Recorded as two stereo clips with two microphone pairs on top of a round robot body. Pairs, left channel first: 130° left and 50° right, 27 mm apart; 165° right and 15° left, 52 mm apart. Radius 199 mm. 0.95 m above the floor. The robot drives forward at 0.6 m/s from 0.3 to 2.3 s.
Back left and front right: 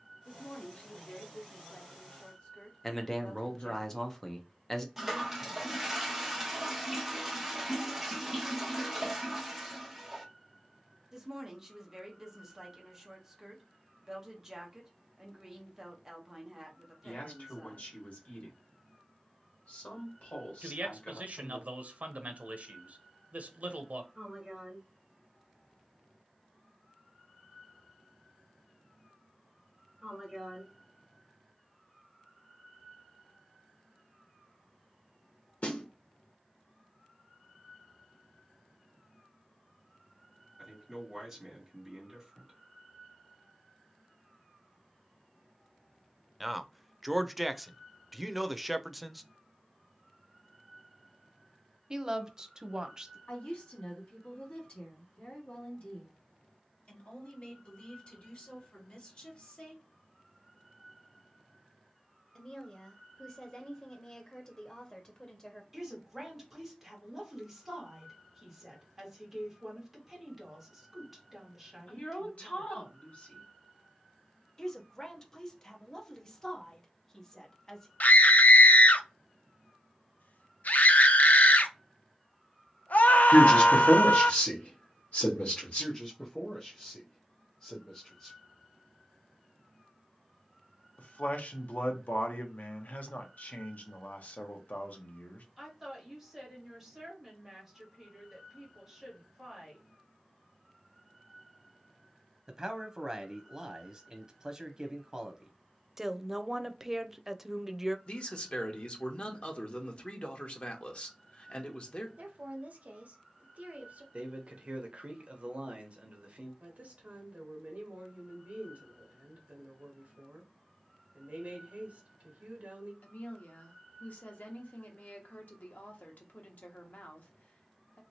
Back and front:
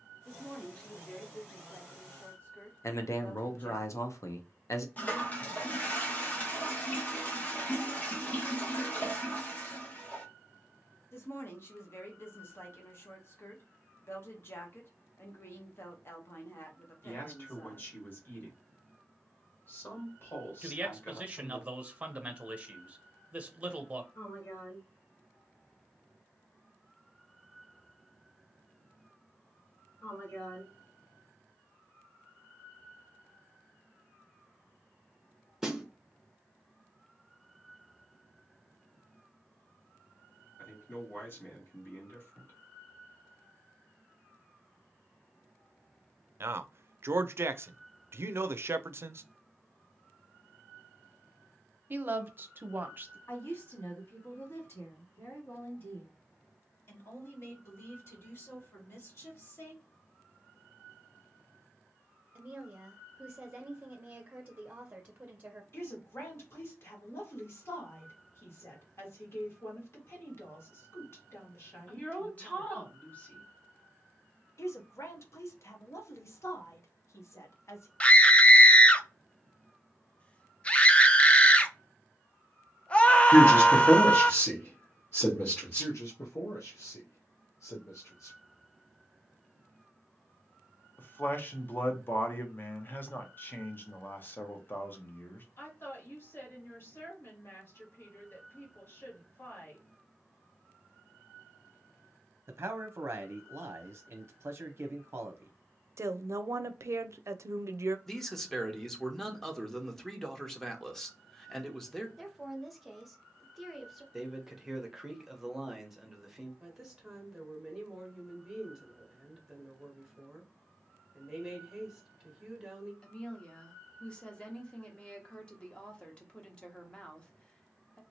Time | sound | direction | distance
0.2 | a woman speaking | 115° left | 0.7 m
2.8 | a man speaking | 155° right | 0.7 m
5.0 | a toilet flushing | 125° right | 1.1 m
11.1 | a woman speaking | 125° right | 1.0 m
17.0 | a man speaking | 150° left | 1.5 m
20.6 | a man speaking | 50° right | 0.8 m
24.1 | a woman speaking | 135° right | 1.2 m
30.0 | a woman speaking | 135° right | 1.8 m
35.6 | a snare drum | 95° left | 0.6 m
40.6 | a man speaking | 130° right | 2.5 m
46.4 | a man speaking | 35° left | 0.5 m
51.9 | a woman speaking | 5° right | 0.8 m
53.3 | a woman speaking | 160° left | 2 m
56.9 | a woman speaking | straight behind | 2 m
62.4 | a woman speaking | 75° left | 0.7 m
65.7 | a woman speaking | 135° right | 1.7 m
71.9 | a woman speaking | 145° left | 1.7 m
74.6 | a woman speaking | 160° right | 1.0 m
78.0 | a scream | 130° left | 0.6 m
83.3 | a man speaking | 165° left | 1.3 m
85.8 | a man speaking | 160° right | 0.8 m
91.0 | a man speaking | 150° left | 0.7 m
95.6 | a woman speaking | 130° right | 1.9 m
102.5 | a man speaking | 5° left | 0.7 m
106.0 | a woman speaking | 25° left | 0.5 m
108.1 | a man speaking | 120° left | 1.0 m
112.2 | a woman speaking | 75° right | 0.9 m
114.1 | a man speaking | 70° right | 1.0 m
116.6 | a woman speaking | 70° right | 1.0 m
123.0 | a woman speaking | 125° left | 0.9 m